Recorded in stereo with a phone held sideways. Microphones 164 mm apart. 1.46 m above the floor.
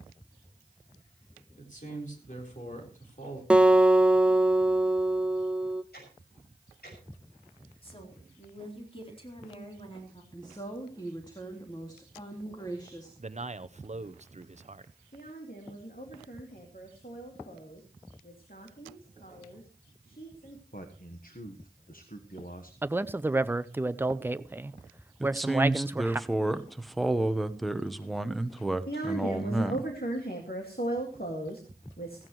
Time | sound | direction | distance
1.6 | a man speaking | 50° left (ahead or behind) | 4 m
3.5 | a guitar | 5° right (ahead or behind) | 0.8 m
5.9 | ticking | 80° left | 6.5 m
7.8 | a woman speaking | 35° left (ahead or behind) | 3.5 m
10.3 | a woman speaking | 25° left (ahead or behind) | 2.5 m
13.2 | a man speaking | 45° right (ahead or behind) | 0.7 m
15.1 | a woman speaking | 65° left (ahead or behind) | 2.5 m
20.7 | a man speaking | 60° left (ahead or behind) | 1.2 m
22.8 | a man speaking | 15° right (ahead or behind) | 0.6 m
25.2 | a man speaking | centre (ahead or behind) | 1.0 m
28.9 | a woman speaking | 70° left (ahead or behind) | 2 m